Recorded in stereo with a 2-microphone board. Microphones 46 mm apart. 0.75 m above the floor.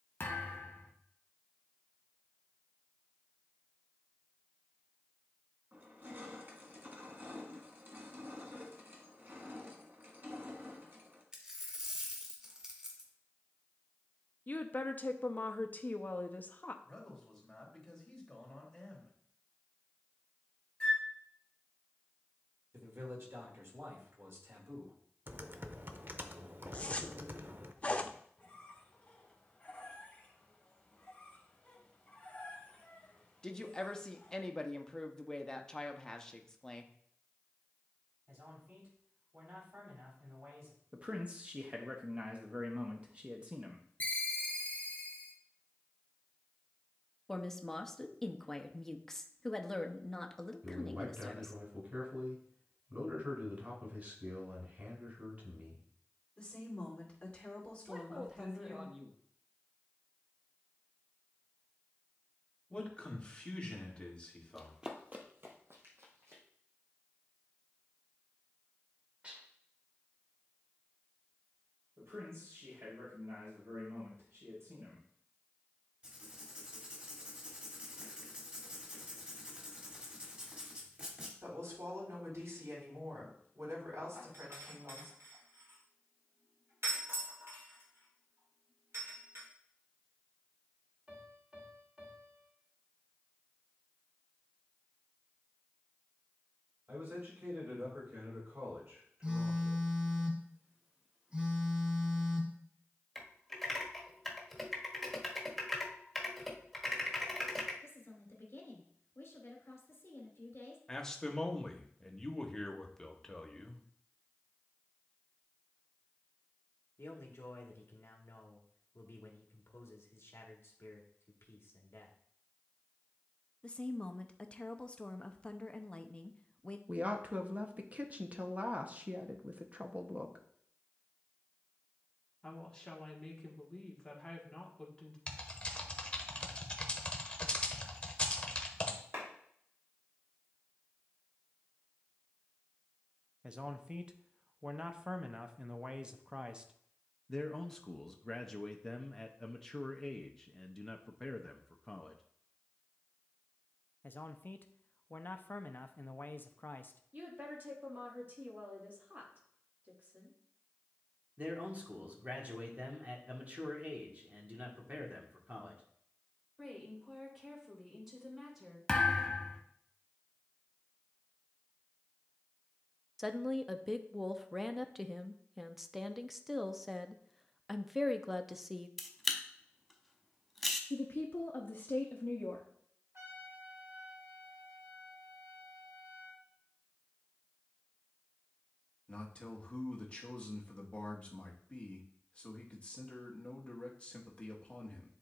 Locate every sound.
0.2 s a thud: 55° left (ahead or behind), 1.0 m
5.7 s crushing: 45° right (ahead or behind), 1.4 m
11.3 s a dropped coin: 15° right (ahead or behind), 1.6 m
14.5 s a woman speaking: 40° left (ahead or behind), 0.6 m
16.8 s a man speaking: 15° left (ahead or behind), 2.5 m
20.8 s a flute: 20° left (ahead or behind), 1.9 m
22.7 s a man speaking: 60° right (ahead or behind), 2 m
25.3 s typing on a keyboard: 50° right (ahead or behind), 0.5 m
26.7 s a zipper: 30° left (ahead or behind), 0.6 m
28.4 s a squeak: 25° left (ahead or behind), 1.6 m
33.4 s a woman speaking: 15° left (ahead or behind), 0.7 m
38.3 s a man speaking: 55° right (ahead or behind), 3.5 m
40.9 s a man speaking: 25° right (ahead or behind), 0.7 m
44.0 s a ringtone: 35° left (ahead or behind), 1.2 m
47.3 s a woman speaking: 10° left (ahead or behind), 0.6 m
50.6 s a man speaking: 40° right (ahead or behind), 3.5 m
56.4 s a woman speaking: 25° left (ahead or behind), 2.5 m
57.9 s a man speaking: 15° right (ahead or behind), 1.2 m
62.7 s a man speaking: 25° left (ahead or behind), 1.7 m
64.5 s running footsteps: centre (ahead or behind), 1.2 m; by 66.4 s 70° right (ahead or behind), 2.5 m
69.2 s dishes clattering: 25° right (ahead or behind), 1.7 m
72.0 s a man speaking: 80° right, 3 m
76.0 s writing: 25° right (ahead or behind), 2 m
81.4 s a woman speaking: 80° right, 4 m
84.2 s a doorbell: 70° right (ahead or behind), 3.5 m
91.1 s a piano: 30° right (ahead or behind), 1.7 m
96.9 s a man speaking: 55° right (ahead or behind), 4 m
99.2 s a phone buzzing: 20° right (ahead or behind), 1.6 m
103.2 s typing on a keyboard: centre (ahead or behind), 1.3 m
107.8 s a woman speaking: 65° left (ahead or behind), 2.5 m
110.9 s a man speaking: 10° left (ahead or behind), 0.9 m
117.0 s a man speaking: 65° left (ahead or behind), 1.4 m
123.6 s a woman speaking: 25° left (ahead or behind), 0.5 m
126.9 s a woman speaking: 30° right (ahead or behind), 0.7 m
132.4 s a woman speaking: 15° left (ahead or behind), 1.4 m
135.3 s typing on a keyboard: 25° left (ahead or behind), 0.9 m
139.1 s a clap: 55° right (ahead or behind), 3 m
143.4 s a man speaking: 20° right (ahead or behind), 0.6 m
147.3 s a man speaking: 10° left (ahead or behind), 0.5 m
154.0 s a man speaking: 45° left (ahead or behind), 0.5 m
157.1 s a woman speaking: 40° right (ahead or behind), 1.6 m
161.4 s a man speaking: 35° right (ahead or behind), 1.4 m
166.6 s a woman speaking: 5° right (ahead or behind), 3 m
168.9 s a thud: 15° left (ahead or behind), 0.7 m
173.2 s a woman speaking: 5° right (ahead or behind), 0.5 m
179.0 s a camera shutter: centre (ahead or behind), 0.9 m
180.9 s a woman speaking: 50° left (ahead or behind), 0.7 m
183.1 s a trumpet: 70° right (ahead or behind), 3.5 m
189.1 s a man speaking: 30° left (ahead or behind), 1.0 m